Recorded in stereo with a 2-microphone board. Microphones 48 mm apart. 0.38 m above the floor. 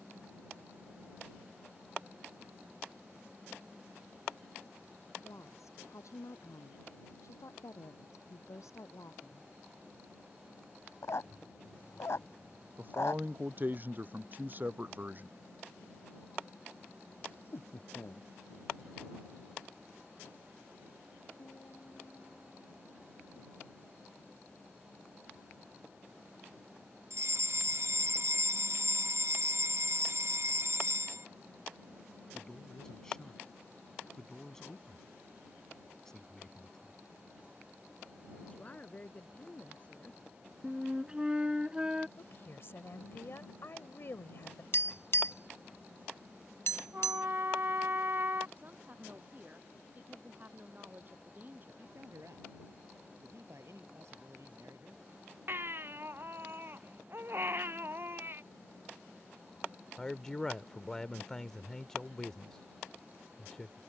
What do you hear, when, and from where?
5.2 s a woman speaking: 80° left
11.0 s a squeak: 70° left (ahead or behind)
12.8 s a man speaking: 40° right (ahead or behind)
17.2 s laughter: 45° left (ahead or behind)
21.4 s a piano: 60° left (ahead or behind)
27.1 s a fire alarm: 60° right (ahead or behind)
32.3 s a man speaking: 10° left (ahead or behind)
38.4 s a woman speaking: 30° left (ahead or behind)
40.6 s a flute: 20° right (ahead or behind)
42.2 s a woman speaking: 50° left (ahead or behind)
44.7 s tapping: 60° left (ahead or behind)
46.9 s a trumpet: 45° right (ahead or behind)
48.6 s a woman speaking: 40° right (ahead or behind)
51.7 s a man speaking: 70° right (ahead or behind)
55.5 s a baby crying: 50° right (ahead or behind)
60.0 s a man speaking: 10° left (ahead or behind)